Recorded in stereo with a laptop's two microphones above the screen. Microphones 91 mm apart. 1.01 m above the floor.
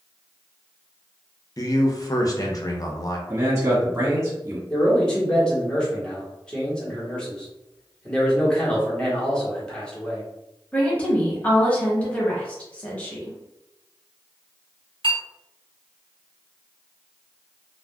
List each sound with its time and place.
1.6 s a man speaking: 40° left (ahead or behind), 0.7 m
3.3 s a man speaking: 20° right (ahead or behind), 1.7 m
4.7 s a man speaking: 10° left (ahead or behind), 1.2 m
10.7 s a woman speaking: 15° left (ahead or behind), 1.2 m
15.0 s a clink: 75° right (ahead or behind), 0.9 m